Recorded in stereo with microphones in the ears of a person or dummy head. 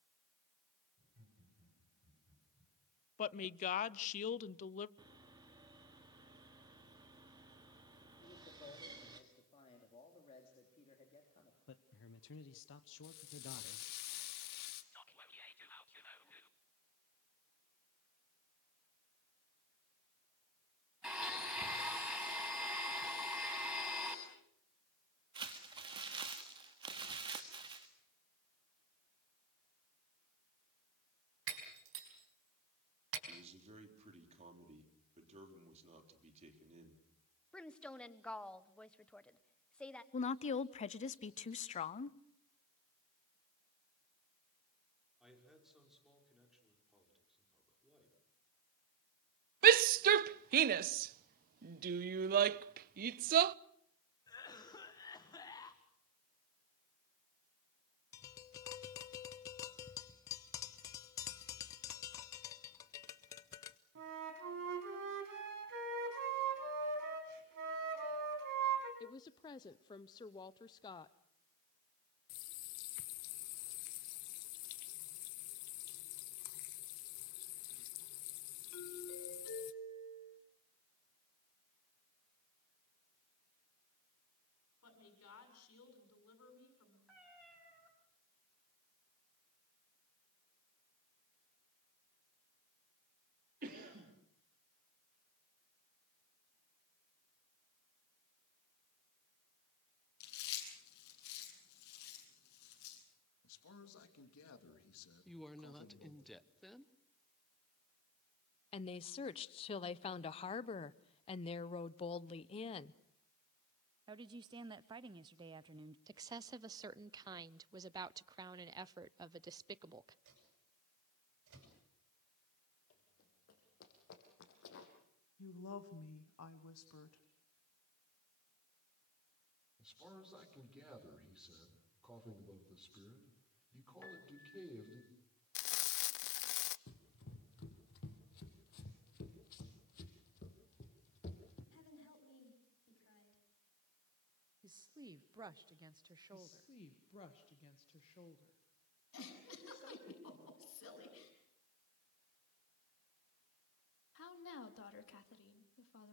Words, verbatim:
But may God shield and deliver. He was devoted and was defiant of all the Reds that Peter had yet come. But her maternity stopped short with her daughter. It was a very pretty comedy, but Durham was not to be taken in. Brimstone and gall, the voice retorted. Say that. Will not the old prejudice be too strong? I have had some small connection with politics and public life. Mister Penis, do you like pizza? It was a present from Sir Walter Scott. But may God shield and deliver me from the... As far as I can gather, he said... You are not in debt, then? And they searched till they found a harbor, and there rowed boldly in. How did you stand that fighting yesterday afternoon? Success of a certain kind was about to crown an effort of a despicable... You love me, I whispered. As far as I can gather, he said, coughing above the spirit, you call it decay of the... Heaven help me, he cried. His sleeve brushed against her shoulder. His sleeve brushed against her shoulder. Oh, silly. How now, daughter Catherine, the father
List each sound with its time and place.
1.0 s laughter: 80° right, 10 m; by 2.7 s 70° right (ahead or behind), 12 m
3.2 s a woman speaking: 40° left (ahead or behind), 0.7 m
5.0 s sawing: 15° right (ahead or behind), 1.6 m
8.2 s a man speaking: 30° left (ahead or behind), 3.5 m
11.7 s a man speaking: 70° left (ahead or behind), 1.0 m
13.0 s frying: 55° left (ahead or behind), 2 m
14.9 s whispering: 10° left (ahead or behind), 1.1 m
21.0 s a blender: centre (ahead or behind), 7.5 m
25.4 s crumpling: 20° right (ahead or behind), 1.6 m
31.5 s breaking glass: 65° right (ahead or behind), 4 m
33.3 s a man speaking: 35° right (ahead or behind), 3.5 m
37.5 s a woman speaking: 10° left (ahead or behind), 1.1 m
40.1 s a woman speaking: 35° left (ahead or behind), 0.7 m
45.2 s a man speaking: 5° right (ahead or behind), 6 m
49.6 s a shout: 50° right (ahead or behind), 0.6 m
54.3 s a cough: 20° left (ahead or behind), 2 m
58.1 s tapping: 20° left (ahead or behind), 0.6 m
64.0 s a flute: 60° right (ahead or behind), 4 m
69.0 s a woman speaking: 25° left (ahead or behind), 0.6 m
72.3 s a running tap: 50° left (ahead or behind), 1.0 m
78.7 s a doorbell: 70° left (ahead or behind), 6.5 m
84.8 s a woman speaking: 90° left, 7 m
87.1 s a cat meowing: centre (ahead or behind), 6 m
93.6 s a cough: 50° right (ahead or behind), 3.5 m
100.2 s chewing: 60° left (ahead or behind), 10 m
103.4 s a man speaking: 80° left, 3 m
105.2 s a woman speaking: centre (ahead or behind), 1.0 m
108.7 s a woman speaking: 30° left (ahead or behind), 0.8 m
114.1 s a woman speaking: 15° right (ahead or behind), 0.5 m
116.1 s a woman speaking: 20° right (ahead or behind), 0.6 m
120.2 s a microwave: 65° right (ahead or behind), 6.5 m
122.9 s running footsteps: 45° left (ahead or behind), 4 m; by 124.9 s 65° left (ahead or behind), 4 m
125.4 s a woman speaking: 85° left, 1.4 m
129.8 s a man speaking: centre (ahead or behind), 5.5 m
134.0 s a piano: 15° left (ahead or behind), 3.5 m
135.6 s frying: 60° left (ahead or behind), 0.7 m
136.9 s running footsteps: 60° left (ahead or behind), 3 m; by 141.6 s 35° left (ahead or behind), 3.5 m
141.7 s a woman speaking: 75° left (ahead or behind), 6 m
144.6 s a woman speaking: 20° right (ahead or behind), 1.0 m
146.3 s a woman speaking: 35° left (ahead or behind), 1.8 m
149.1 s a giggle: 80° left, 7 m
154.2 s a woman speaking: 70° left (ahead or behind), 2.5 m